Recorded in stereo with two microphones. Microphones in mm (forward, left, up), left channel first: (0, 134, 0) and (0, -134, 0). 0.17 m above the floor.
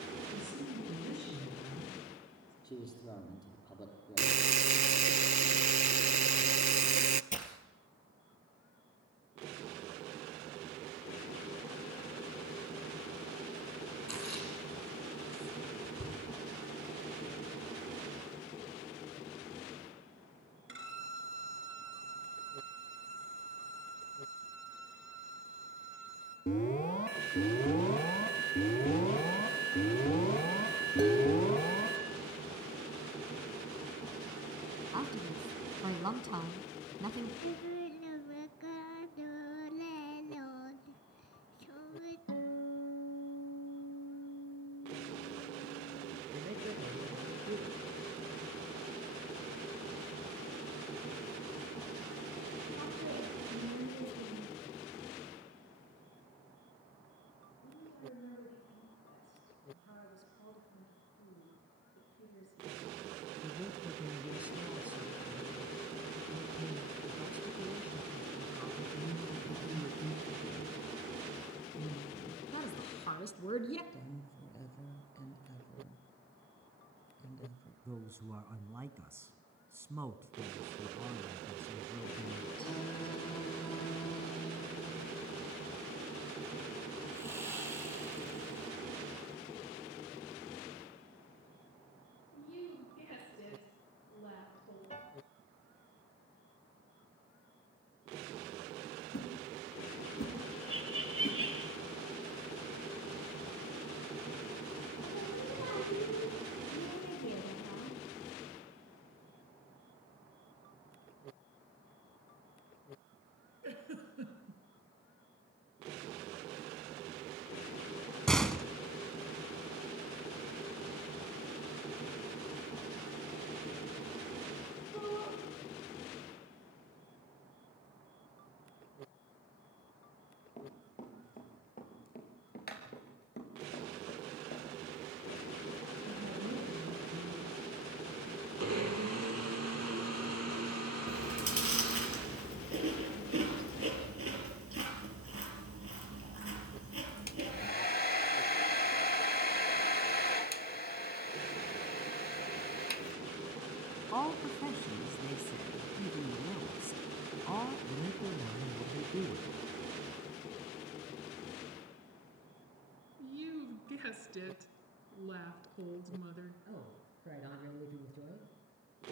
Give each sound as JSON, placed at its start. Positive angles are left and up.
{"t": 0.3, "sound": "a woman speaking", "side_deg": -55, "distance_m": 9.5}
{"t": 2.6, "sound": "a man speaking", "side_deg": 15, "distance_m": 6.0}
{"t": 4.2, "sound": "a buzzer", "side_deg": -80, "distance_m": 0.6}
{"t": 7.3, "sound": "breaking glass", "side_deg": 30, "distance_m": 2.5}
{"t": 14.1, "sound": "a splash", "side_deg": 70, "distance_m": 6.0}
{"t": 20.7, "sound": "a violin", "side_deg": -45, "distance_m": 3.0}
{"t": 26.5, "sound": "an alarm", "side_deg": 30, "distance_m": 1.8}
{"t": 31.0, "sound": "dishes clattering", "side_deg": -15, "distance_m": 2.0}
{"t": 34.9, "sound": "a woman speaking", "side_deg": -15, "distance_m": 1.3}
{"t": 37.4, "sound": "singing", "side_deg": 60, "distance_m": 0.6}
{"t": 42.3, "sound": "a guitar", "side_deg": 85, "distance_m": 1.8}
{"t": 46.3, "sound": "a man speaking", "side_deg": -40, "distance_m": 4.0}
{"t": 52.8, "sound": "a woman speaking", "side_deg": -75, "distance_m": 7.0}
{"t": 57.6, "sound": "a woman speaking", "side_deg": 65, "distance_m": 7.0}
{"t": 63.4, "sound": "a man speaking", "side_deg": -5, "distance_m": 1.7}
{"t": 68.9, "sound": "a woman speaking", "side_deg": 25, "distance_m": 2.0}
{"t": 72.5, "sound": "a woman speaking", "side_deg": 20, "distance_m": 1.5}
{"t": 73.9, "sound": "a woman speaking", "side_deg": 10, "distance_m": 3.0}
{"t": 77.8, "sound": "a man speaking", "side_deg": -10, "distance_m": 1.2}
{"t": 82.6, "sound": "singing", "side_deg": 20, "distance_m": 6.0}
{"t": 87.1, "sound": "sawing", "side_deg": -10, "distance_m": 5.0}
{"t": 92.3, "sound": "a woman speaking", "side_deg": 55, "distance_m": 8.0}
{"t": 94.9, "sound": "a piano", "side_deg": 25, "distance_m": 1.3}
{"t": 99.1, "sound": "a whoosh", "side_deg": 45, "distance_m": 5.5}
{"t": 100.5, "sound": "laughter", "side_deg": -50, "distance_m": 3.5}
{"t": 105.0, "sound": "singing", "side_deg": 80, "distance_m": 7.5}
{"t": 106.7, "sound": "a woman speaking", "side_deg": 75, "distance_m": 5.0}
{"t": 113.6, "sound": "a giggle", "side_deg": -70, "distance_m": 3.0}
{"t": 118.3, "sound": "a door slam", "side_deg": 0, "distance_m": 1.1}
{"t": 124.9, "sound": "a shout", "side_deg": 0, "distance_m": 8.5}
{"t": 130.6, "sound": "running footsteps", "side_deg": 25, "distance_m": 6.0}
{"t": 136.1, "sound": "a woman speaking", "side_deg": -65, "distance_m": 5.5}
{"t": 138.6, "sound": "a blender", "side_deg": -65, "distance_m": 3.5}
{"t": 141.1, "sound": "chewing", "side_deg": -55, "distance_m": 4.5}
{"t": 147.3, "sound": "a hair dryer", "side_deg": 35, "distance_m": 0.6}
{"t": 154.1, "sound": "a woman speaking", "side_deg": 10, "distance_m": 1.2}
{"t": 157.9, "sound": "a man speaking", "side_deg": -15, "distance_m": 1.0}
{"t": 163.2, "sound": "a woman speaking", "side_deg": -45, "distance_m": 2.0}
{"t": 166.7, "sound": "a man speaking", "side_deg": -50, "distance_m": 4.0}